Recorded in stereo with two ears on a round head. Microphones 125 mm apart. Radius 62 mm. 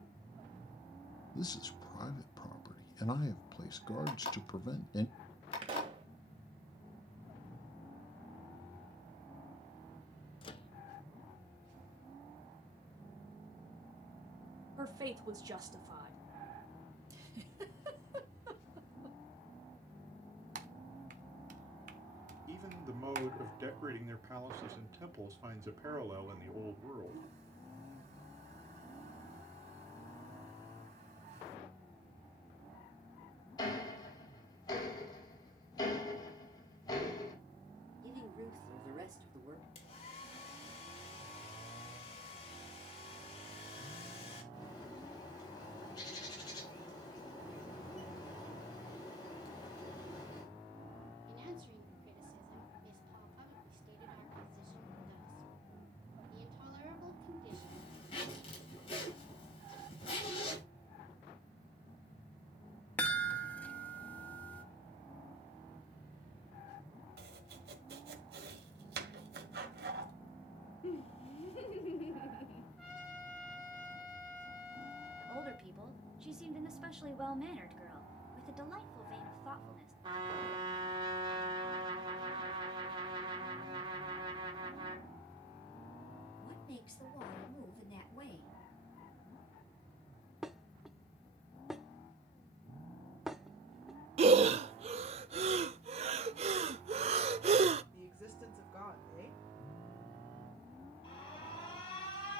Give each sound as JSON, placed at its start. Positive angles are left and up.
{"t": 1.4, "sound": "a man speaking", "side_deg": 30, "distance_m": 0.8}
{"t": 4.1, "sound": "an alarm clock", "side_deg": 45, "distance_m": 4.5}
{"t": 5.6, "sound": "a pop", "side_deg": -40, "distance_m": 2.5}
{"t": 10.4, "sound": "a microwave", "side_deg": 40, "distance_m": 0.7}
{"t": 14.8, "sound": "a woman speaking", "side_deg": -30, "distance_m": 1.8}
{"t": 17.1, "sound": "a giggle", "side_deg": -25, "distance_m": 1.5}
{"t": 20.6, "sound": "typing on a keyboard", "side_deg": -65, "distance_m": 1.1}
{"t": 22.5, "sound": "a man speaking", "side_deg": -25, "distance_m": 1.7}
{"t": 27.1, "sound": "a toilet flushing", "side_deg": -55, "distance_m": 4.0}
{"t": 33.6, "sound": "ticking", "side_deg": 30, "distance_m": 3.5}
{"t": 38.0, "sound": "a woman speaking", "side_deg": -30, "distance_m": 2.0}
{"t": 39.8, "sound": "a hair dryer", "side_deg": 45, "distance_m": 2.5}
{"t": 44.5, "sound": "a bird", "side_deg": 30, "distance_m": 5.5}
{"t": 51.3, "sound": "a woman speaking", "side_deg": -40, "distance_m": 3.0}
{"t": 57.5, "sound": "a zipper", "side_deg": 40, "distance_m": 4.5}
{"t": 63.0, "sound": "a chime", "side_deg": 10, "distance_m": 1.2}
{"t": 67.2, "sound": "chopping", "side_deg": -85, "distance_m": 1.5}
{"t": 70.8, "sound": "laughter", "side_deg": 45, "distance_m": 1.1}
{"t": 72.8, "sound": "a trumpet", "side_deg": -5, "distance_m": 4.0}
{"t": 75.2, "sound": "a woman speaking", "side_deg": -5, "distance_m": 2.0}
{"t": 80.0, "sound": "a trumpet", "side_deg": -35, "distance_m": 2.0}
{"t": 86.4, "sound": "a woman speaking", "side_deg": 35, "distance_m": 6.5}
{"t": 90.4, "sound": "dishes clattering", "side_deg": -5, "distance_m": 0.6}
{"t": 94.2, "sound": "breathing", "side_deg": -50, "distance_m": 0.5}
{"t": 97.9, "sound": "a woman speaking", "side_deg": -10, "distance_m": 2.0}
{"t": 101.0, "sound": "an alarm", "side_deg": 35, "distance_m": 5.5}